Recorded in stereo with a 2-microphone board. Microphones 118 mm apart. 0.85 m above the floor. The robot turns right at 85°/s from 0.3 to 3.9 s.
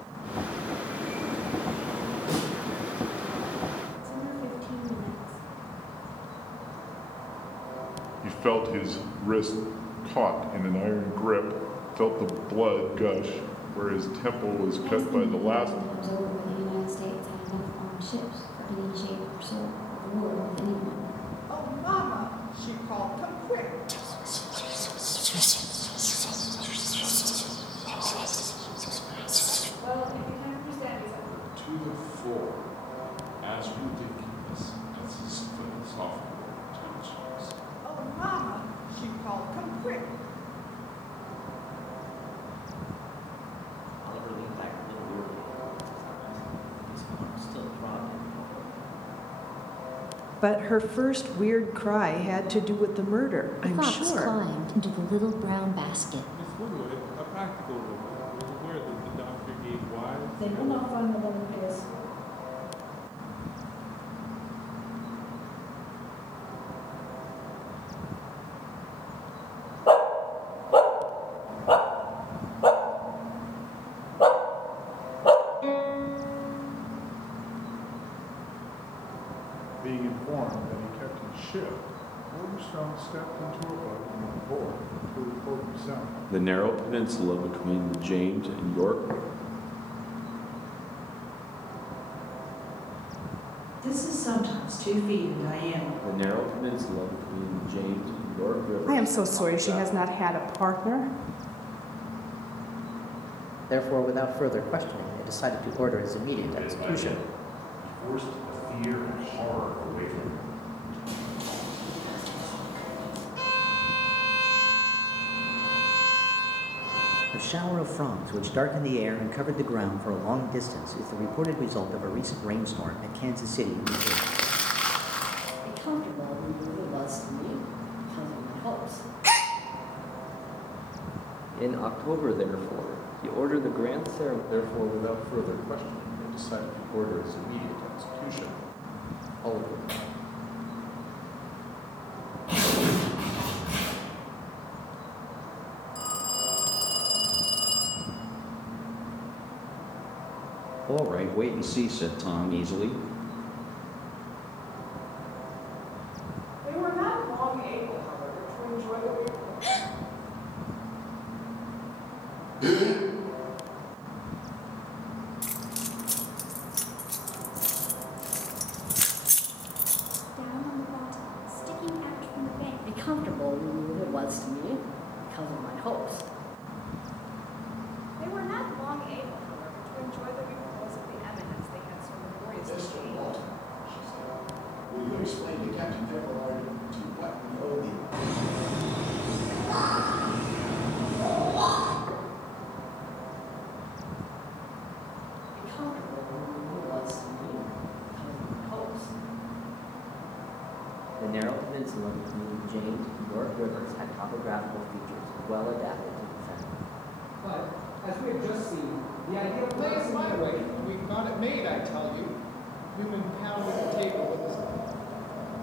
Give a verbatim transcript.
You felt his wrist caught in an iron grip, felt the blood gush where his temple was cut by the last. Observed whether the United States had enough armed ships for any shape or sort of war with anyone. Oh, Mama, she called, come quick. Well, if you can present yourself. To the fore, as ridiculous as his philosophical intentions. Oh, Mama, she called, come quick. Oliver leaned back a little wearily. His arm still throbbing. But her first weird cry had to do with the murder, the I'm fox sure. Fox climbed into the little brown basket. Miss Woodward, a practical woman, was aware that the doctor gave wise. They will not find the lone pace. Being informed that he kept his ship, Armstrong stepped into a boat and went aboard to report himself. The narrow peninsula between the James and York. This is sometimes two feet in diameter. The narrow peninsula between the James and York River. I am so sorry she has not had a partner. Therefore, without further questioning, they decided to order his immediate execution. Forced the fear and horror away from him. A shower of frogs which darkened the air and covered the ground for a long distance is the reported result of a recent rainstorm at Kansas City, Missouri. A comfortable removal less than you, because of my hopes. In October, therefore, he ordered the grand ceremony. Therefore, without further questioning, they decided to order his immediate execution. Oliver. All right, wait and see, said Tom easily. They were not long able, however, to enjoy the weekend. Down on the bottom, sticking out from the bank. A comfortable remove it was to me, because of my hopes. They were not long able, however, to enjoy the repose of the eminence they had so laboriously Mister gained. Walton, she said, will you explain to Captain Everard to what we owe the... A comfortable remove was to me, because of my hopes. The narrow peninsula between the James and York rivers had topographical features well adapted to defend. But, as we have just seen, the ideal place is my way. We've got it made, I tell you. Human pound at the table with this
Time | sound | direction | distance
2.3 | a snare drum | 30° right (ahead or behind) | 3 m
4.0 | a woman speaking | 50° right (ahead or behind) | 1.4 m
8.2 | a man speaking | 5° right (ahead or behind) | 0.8 m
14.8 | a woman speaking | 50° left (ahead or behind) | 1.4 m
21.5 | a woman speaking | 45° left (ahead or behind) | 1.2 m
23.9 | whispering | 5° left (ahead or behind) | 0.6 m
29.8 | a woman speaking | 40° right (ahead or behind) | 3.5 m
31.3 | a man speaking | 45° right (ahead or behind) | 1.5 m
37.8 | a woman speaking | 15° left (ahead or behind) | 1.3 m
44.0 | a man speaking | 60° left (ahead or behind) | 1.2 m
50.4 | a woman speaking | 5° left (ahead or behind) | 0.6 m
53.6 | a woman speaking | 40° right (ahead or behind) | 0.6 m
56.3 | a man speaking | 5° right (ahead or behind) | 0.7 m
60.3 | a woman speaking | 60° left (ahead or behind) | 1.3 m
69.9 | a dog barking | 45° left (ahead or behind) | 0.8 m
75.6 | a guitar | 65° left (ahead or behind) | 1.8 m
79.8 | a man speaking | 5° right (ahead or behind) | 0.8 m
86.3 | a man speaking | centre (ahead or behind) | 0.8 m
89.1 | tapping | 15° left (ahead or behind) | 1.0 m
93.8 | a woman speaking | 20° right (ahead or behind) | 3 m
96.0 | a man speaking | 30° right (ahead or behind) | 1.0 m
98.9 | a woman speaking | 25° right (ahead or behind) | 0.6 m
103.7 | a man speaking | 30° left (ahead or behind) | 0.6 m
106.4 | a man speaking | 70° right (ahead or behind) | 2.5 m
111.1 | whispering | 50° right (ahead or behind) | 1.5 m
113.4 | a violin | 25° left (ahead or behind) | 1.1 m
117.3 | a man speaking | 20° right (ahead or behind) | 0.6 m
123.9 | crumpling | 10° left (ahead or behind) | 0.7 m
125.6 | a man speaking | 70° right (ahead or behind) | 1.8 m
129.2 | a gasp | 20° right (ahead or behind) | 0.6 m
131.5 | a man speaking | 10° left (ahead or behind) | 0.7 m
134.5 | a man speaking | 35° left (ahead or behind) | 1.1 m
139.9 | tearing paper | 10° right (ahead or behind) | 3 m
145.9 | a phone ringing | 50° left (ahead or behind) | 1.7 m
150.9 | a man speaking | centre (ahead or behind) | 0.6 m
156.6 | a woman speaking | 25° right (ahead or behind) | 3 m
159.6 | a gasp | 60° left (ahead or behind) | 0.5 m
162.6 | a gasp | 55° right (ahead or behind) | 2.5 m
165.4 | keys jangling | centre (ahead or behind) | 0.5 m
170.4 | a woman speaking | 50° left (ahead or behind) | 1.2 m
172.8 | a man speaking | 15° right (ahead or behind) | 0.9 m
178.2 | a woman speaking | 5° right (ahead or behind) | 1.5 m
182.6 | a man speaking | 65° right (ahead or behind) | 3.5 m
188.1 | laughter | 15° right (ahead or behind) | 1.8 m
192.1 | tapping | 15° right (ahead or behind) | 3.5 m
195.5 | a man speaking | 10° left (ahead or behind) | 3 m
201.2 | a man speaking | 25° right (ahead or behind) | 1.1 m
207.4 | a man speaking | 30° right (ahead or behind) | 2 m
209.8 | a woman speaking | 45° left (ahead or behind) | 1.3 m
213.6 | an explosion | 10° right (ahead or behind) | 3 m